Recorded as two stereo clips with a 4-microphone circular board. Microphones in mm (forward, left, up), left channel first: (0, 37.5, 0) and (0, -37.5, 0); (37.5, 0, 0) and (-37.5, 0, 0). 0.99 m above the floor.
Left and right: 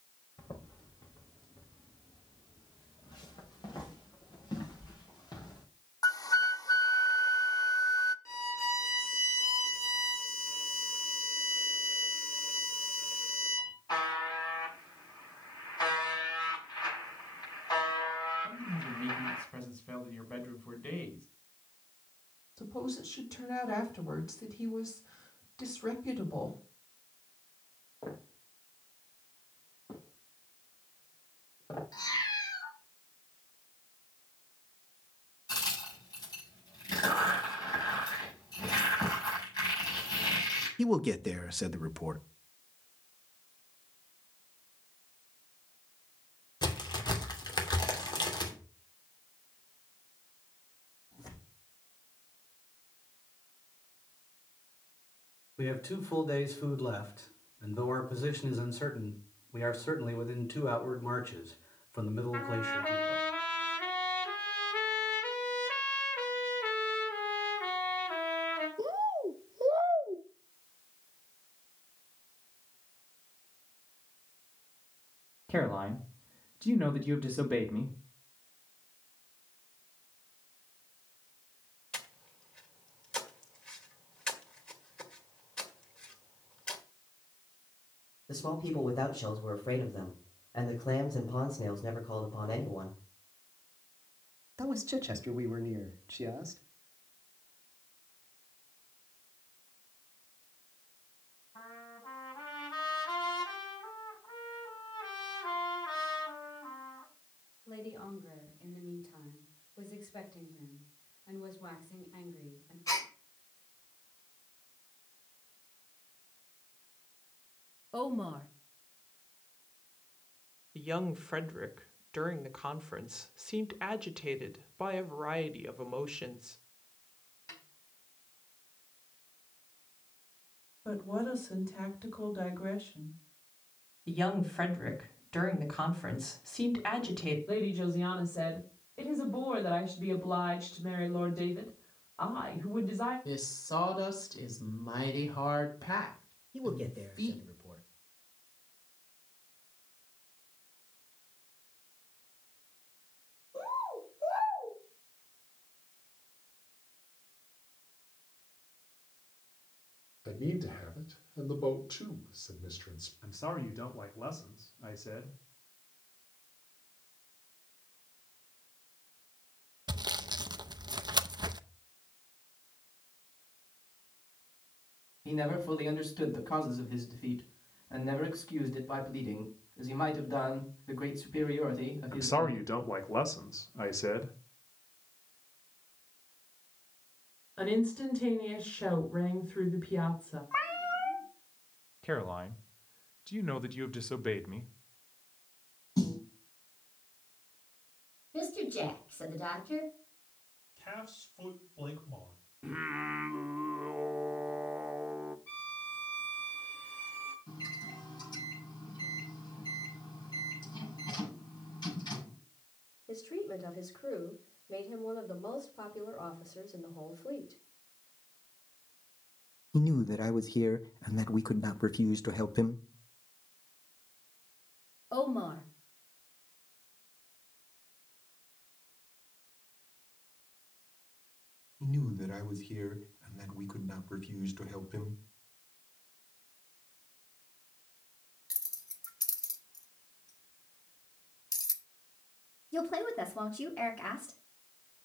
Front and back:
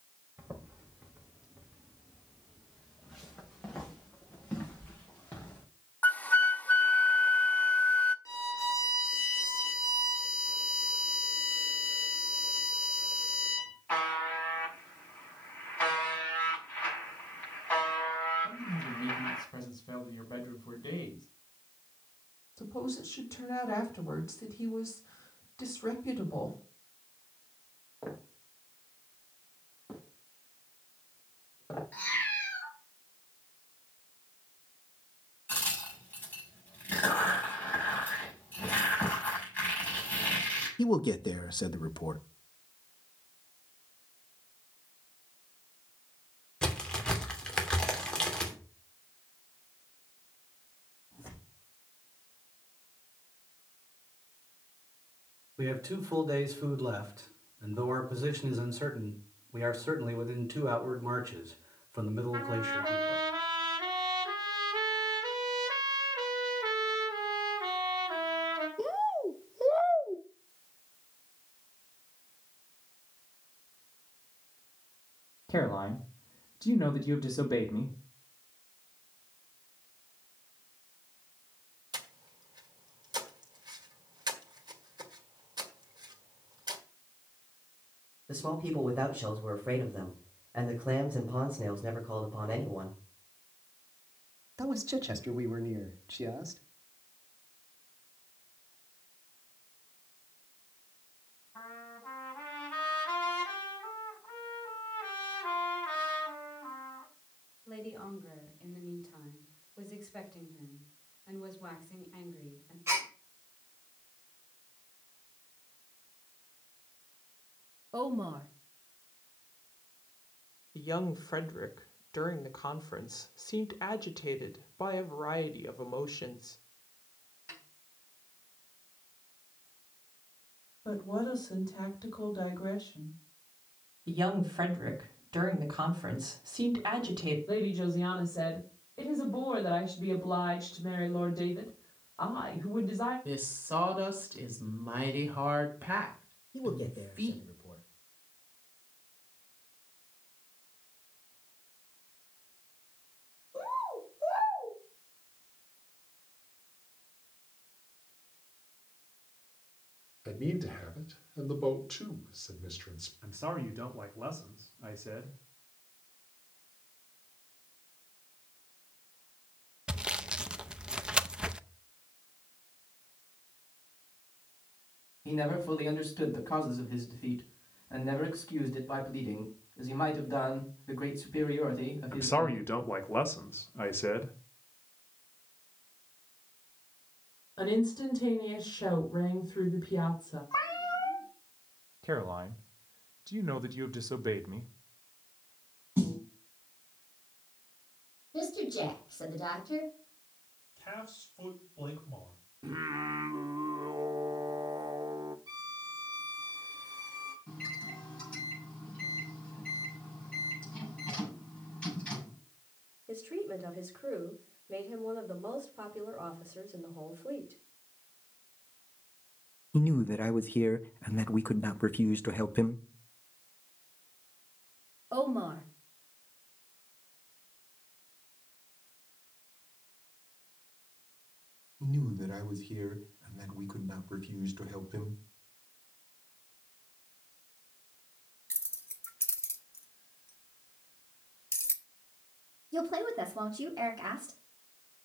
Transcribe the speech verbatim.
Max presence failed in your bedroom for days. Suppose it should turn out afterwards that he was disreputable. He will get there, said the reporter. We have two full days' food left, and though our position is uncertain, we are certainly within two outward marches from the Middle Glacier Depot. Caroline, do you know that you have disobeyed me? The small people without shells were afraid of them, and the clams and pond snails never called upon anyone. How was Chichester we were near? She asked. Lady Ongar, in the meantime, was expecting him, and was waxing angry and... Omar. The young Frederick, during the conference, seemed agitated by a variety of emotions. But what a syntactical digression. The young Frederick, during the conference, seemed agitated. Lady Josiana said, "It is a bore that I should be obliged to marry Lord David. I, who would desire..." This sawdust is mighty hard packed. He will get there, said the reporter. I mean to have it, and the boat too, said Mistress. I'm sorry you don't like lessons, I said. He never fully understood the causes of his defeat, and never excused it by pleading, as he might have done, the great superiority of his... I'm sorry you don't like lessons, I said. An instantaneous shout rang through the piazza. Caroline, do you know that you have disobeyed me? Mister Jack, said the doctor. Calf's foot Blakemore. His treatment of his crew made him one of the most popular officers in the whole fleet. He knew that I was here and that we could not refuse to help him. Omar. He knew that I was here and that we could not refuse to help him. You'll play with us, won't you? Eric asked.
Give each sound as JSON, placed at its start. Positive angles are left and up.
{"t": 0.4, "sound": "footsteps", "azimuth_deg": 120, "distance_m": 5.0}
{"t": 6.0, "sound": "a flute", "azimuth_deg": 65, "distance_m": 0.5}
{"t": 8.2, "sound": "a violin", "azimuth_deg": 45, "distance_m": 3.5}
{"t": 13.9, "sound": "a buzzer", "azimuth_deg": 70, "distance_m": 7.0}
{"t": 18.4, "sound": "a man speaking", "azimuth_deg": 20, "distance_m": 4.0}
{"t": 22.6, "sound": "a woman speaking", "azimuth_deg": 50, "distance_m": 4.5}
{"t": 28.0, "sound": "footsteps", "azimuth_deg": 85, "distance_m": 5.5}
{"t": 31.9, "sound": "a cat meowing", "azimuth_deg": 70, "distance_m": 3.0}
{"t": 35.5, "sound": "a crack", "azimuth_deg": 65, "distance_m": 7.0}
{"t": 40.8, "sound": "a man speaking", "azimuth_deg": -5, "distance_m": 0.7}
{"t": 46.6, "sound": "a crack", "azimuth_deg": 80, "distance_m": 2.5}
{"t": 51.1, "sound": "tearing paper", "azimuth_deg": 60, "distance_m": 6.5}
{"t": 55.6, "sound": "a man speaking", "azimuth_deg": 135, "distance_m": 4.0}
{"t": 62.3, "sound": "a trumpet", "azimuth_deg": 155, "distance_m": 3.0}
{"t": 68.8, "sound": "a bird", "azimuth_deg": -90, "distance_m": 0.8}
{"t": 75.5, "sound": "a man speaking", "azimuth_deg": 15, "distance_m": 1.5}
{"t": 81.9, "sound": "breathing", "azimuth_deg": 165, "distance_m": 2.0}
{"t": 88.3, "sound": "a man speaking", "azimuth_deg": 110, "distance_m": 3.5}
{"t": 94.6, "sound": "a man speaking", "azimuth_deg": -140, "distance_m": 2.0}
{"t": 101.5, "sound": "a trumpet", "azimuth_deg": 75, "distance_m": 7.0}
{"t": 107.7, "sound": "a woman speaking", "azimuth_deg": 85, "distance_m": 6.0}
{"t": 112.9, "sound": "a gasp", "azimuth_deg": 125, "distance_m": 3.0}
{"t": 117.9, "sound": "a woman speaking", "azimuth_deg": 180, "distance_m": 1.3}
{"t": 120.8, "sound": "a woman speaking", "azimuth_deg": -10, "distance_m": 1.3}
{"t": 127.5, "sound": "a snare drum", "azimuth_deg": 130, "distance_m": 3.5}
{"t": 130.8, "sound": "a woman speaking", "azimuth_deg": 30, "distance_m": 4.5}
{"t": 134.1, "sound": "a woman speaking", "azimuth_deg": 165, "distance_m": 3.0}
{"t": 137.5, "sound": "a woman speaking", "azimuth_deg": 40, "distance_m": 4.0}
{"t": 143.2, "sound": "a woman speaking", "azimuth_deg": 120, "distance_m": 3.0}
{"t": 146.5, "sound": "a man speaking", "azimuth_deg": -15, "distance_m": 1.3}
{"t": 153.5, "sound": "a bird", "azimuth_deg": 75, "distance_m": 7.0}
{"t": 160.2, "sound": "a man speaking", "azimuth_deg": 85, "distance_m": 3.5}
{"t": 163.2, "sound": "a man speaking", "azimuth_deg": 125, "distance_m": 1.8}
{"t": 169.9, "sound": "sawing", "azimuth_deg": -100, "distance_m": 0.5}
{"t": 175.2, "sound": "a man speaking", "azimuth_deg": 55, "distance_m": 6.5}
{"t": 182.1, "sound": "a man speaking", "azimuth_deg": 55, "distance_m": 1.4}
{"t": 187.6, "sound": "a woman speaking", "azimuth_deg": 20, "distance_m": 4.0}
{"t": 190.5, "sound": "a cat meowing", "azimuth_deg": 25, "distance_m": 2.5}
{"t": 192.0, "sound": "a man speaking", "azimuth_deg": 165, "distance_m": 1.1}
{"t": 196.0, "sound": "a snare drum", "azimuth_deg": 120, "distance_m": 4.0}
{"t": 198.3, "sound": "a woman speaking", "azimuth_deg": 25, "distance_m": 5.5}
{"t": 200.8, "sound": "a man speaking", "azimuth_deg": 50, "distance_m": 6.0}
{"t": 202.6, "sound": "singing", "azimuth_deg": -165, "distance_m": 1.0}
{"t": 205.5, "sound": "a violin", "azimuth_deg": 150, "distance_m": 1.8}
{"t": 207.5, "sound": "a microwave", "azimuth_deg": 75, "distance_m": 7.0}
{"t": 213.1, "sound": "a woman speaking", "azimuth_deg": 120, "distance_m": 3.5}
{"t": 219.7, "sound": "a man speaking", "azimuth_deg": 65, "distance_m": 0.8}
{"t": 225.1, "sound": "a woman speaking", "azimuth_deg": 125, "distance_m": 3.0}
{"t": 231.8, "sound": "a man speaking", "azimuth_deg": 170, "distance_m": 2.5}
{"t": 238.5, "sound": "keys jangling", "azimuth_deg": 55, "distance_m": 1.1}
{"t": 242.7, "sound": "a woman speaking", "azimuth_deg": 150, "distance_m": 2.0}